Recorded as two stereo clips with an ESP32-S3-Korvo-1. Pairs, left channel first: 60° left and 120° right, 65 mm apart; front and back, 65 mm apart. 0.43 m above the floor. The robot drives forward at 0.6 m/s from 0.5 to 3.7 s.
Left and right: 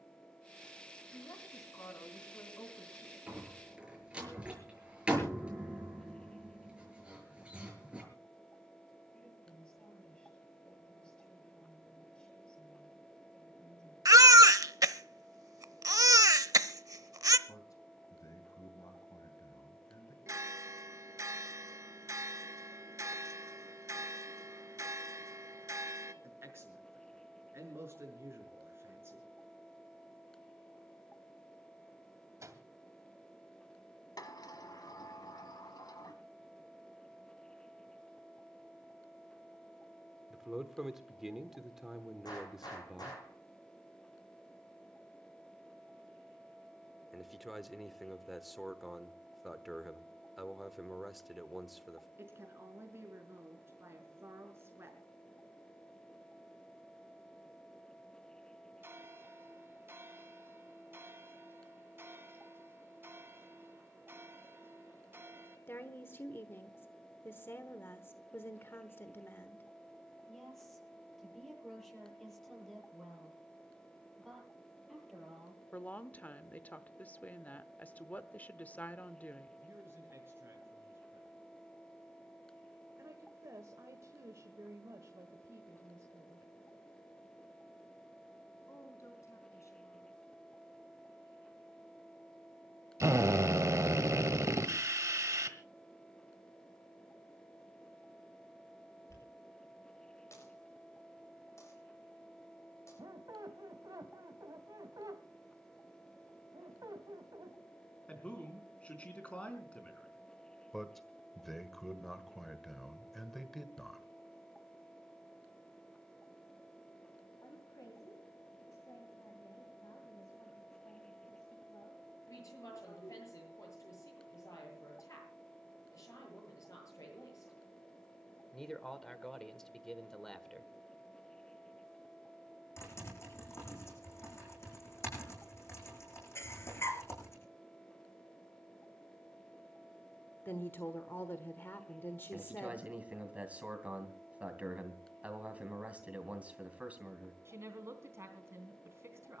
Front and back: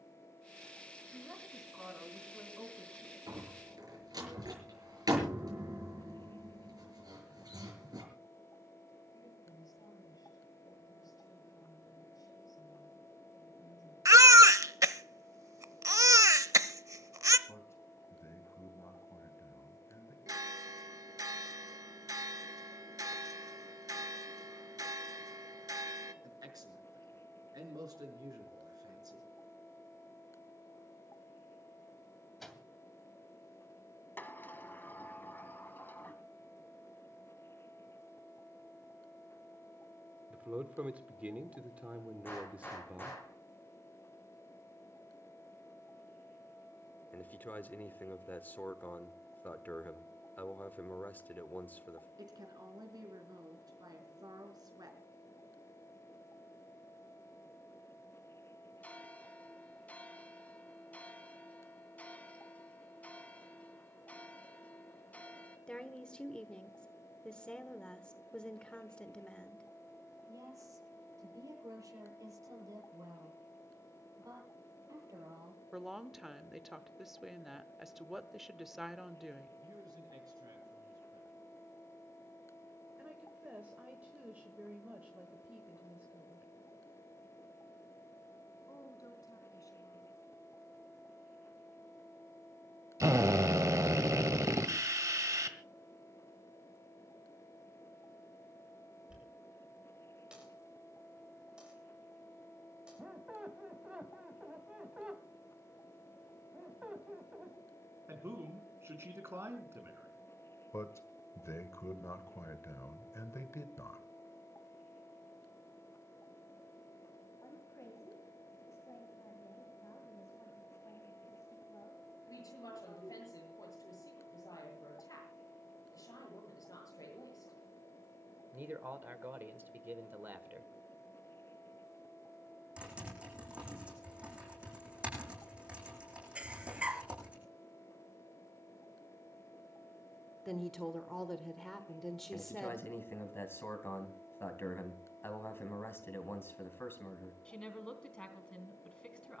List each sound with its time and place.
1.1 s a woman speaking: 95° left, 4 m; by 3.2 s 110° left, 4.5 m
3.3 s a door slam: 165° left, 6 m
9.1 s a woman speaking: 15° right, 7.5 m
14.1 s a baby crying: 145° right, 0.6 m
17.5 s a man speaking: 40° left, 3 m
20.3 s a bell: 160° right, 0.9 m
26.2 s a man speaking: 170° right, 5.5 m
32.4 s a microwave: 90° right, 2.5 m
34.2 s a sliding door: 55° left, 1.6 m
40.3 s a man speaking: 165° left, 1.2 m
42.2 s a gunshot: 55° left, 10 m
47.1 s a man speaking: 30° right, 0.8 m
52.2 s a woman speaking: 170° right, 5 m
58.8 s a bell: 70° right, 2 m
65.7 s a woman speaking: 60° left, 1.2 m
70.3 s a woman speaking: 145° left, 8.5 m
75.7 s a woman speaking: 95° left, 0.8 m
79.6 s a man speaking: 175° right, 6 m
83.0 s a woman speaking: 120° right, 1.5 m
88.7 s a woman speaking: 20° left, 4 m
93.0 s a drill: 155° right, 1.5 m
99.1 s a dropped coin: 100° left, 9 m
103.0 s a squeak: 110° right, 1.5 m
108.1 s a man speaking: 130° left, 4 m
110.7 s a man speaking: 25° right, 1.5 m
117.4 s a woman speaking: 35° left, 3.5 m
122.3 s a woman speaking: 25° left, 9 m
128.5 s a man speaking: 140° left, 1.4 m
132.8 s typing on a keyboard: 105° left, 8.5 m
136.3 s breathing: 105° left, 1.9 m
140.4 s a woman speaking: 80° left, 1.4 m
142.3 s a man speaking: 55° right, 2.5 m
147.4 s a woman speaking: 75° right, 3 m